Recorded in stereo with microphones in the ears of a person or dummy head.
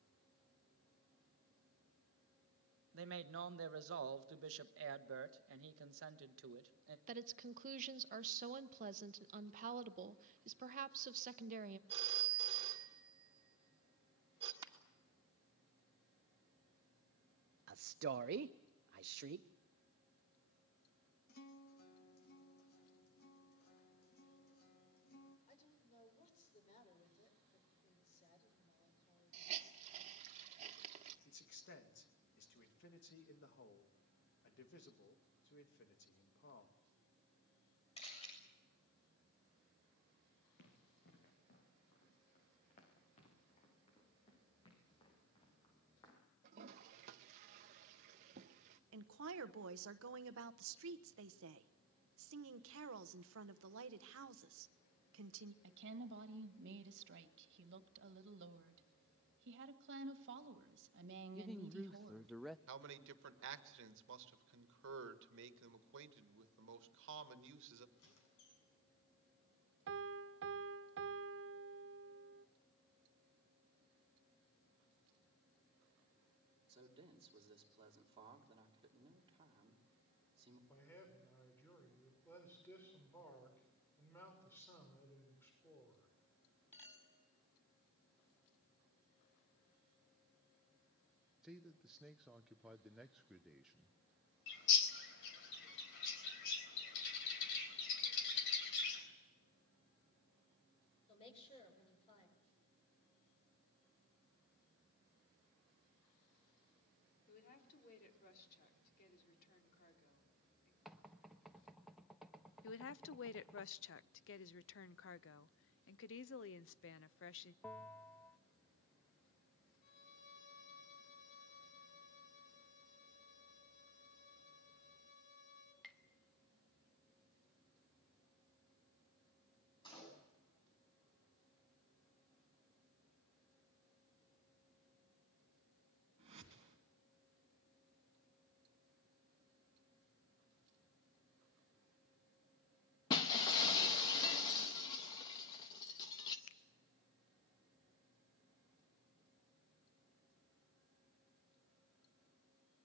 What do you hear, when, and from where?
2.9 s a man speaking: 75° right (ahead or behind), 1.2 m
7.1 s a woman speaking: 45° right (ahead or behind), 1.1 m
11.9 s a phone ringing: 25° right (ahead or behind), 2 m
14.6 s crushing: 25° right (ahead or behind), 2 m
17.7 s a man speaking: 55° right (ahead or behind), 0.6 m
21.3 s a guitar: 55° left (ahead or behind), 1.7 m
25.5 s a woman speaking: 40° left (ahead or behind), 6 m
29.3 s a hiss: 40° right (ahead or behind), 1.4 m
31.2 s a man speaking: 60° left (ahead or behind), 2.5 m
38.0 s a camera shutter: 35° left (ahead or behind), 8 m
40.6 s running footsteps: 60° left (ahead or behind), 6 m; by 46.2 s 25° left (ahead or behind), 11.5 m
46.4 s a toilet flushing: 35° right (ahead or behind), 0.8 m
48.9 s a woman speaking: 70° right (ahead or behind), 1.2 m
55.6 s a woman speaking: 65° right (ahead or behind), 1.8 m
61.3 s a woman speaking: 5° left (ahead or behind), 0.5 m
62.7 s a man speaking: 70° right (ahead or behind), 1.7 m
68.0 s a squeak: 80° left, 7 m
69.9 s a piano: 60° right (ahead or behind), 0.9 m
76.7 s a man speaking: 25° right (ahead or behind), 3 m
80.7 s a man speaking: 15° left (ahead or behind), 6.5 m
86.7 s a clink: 10° left (ahead or behind), 6.5 m
91.4 s a man speaking: centre (ahead or behind), 0.9 m
94.5 s a bird: 65° left (ahead or behind), 4 m
101.1 s a woman speaking: 35° left (ahead or behind), 7 m
107.3 s a woman speaking: 50° left (ahead or behind), 4.5 m
110.8 s knocking: centre (ahead or behind), 1.4 m
112.6 s a woman speaking: 70° left (ahead or behind), 0.7 m
117.6 s a bell: 10° left (ahead or behind), 0.9 m
119.8 s a violin: 65° left (ahead or behind), 4.5 m
125.8 s tapping: centre (ahead or behind), 0.7 m
129.8 s a door slam: 25° left (ahead or behind), 10 m
136.2 s a whoosh: 30° right (ahead or behind), 3 m
143.1 s breaking glass: 15° left (ahead or behind), 0.8 m
146.5 s a finger snap: 75° left (ahead or behind), 0.5 m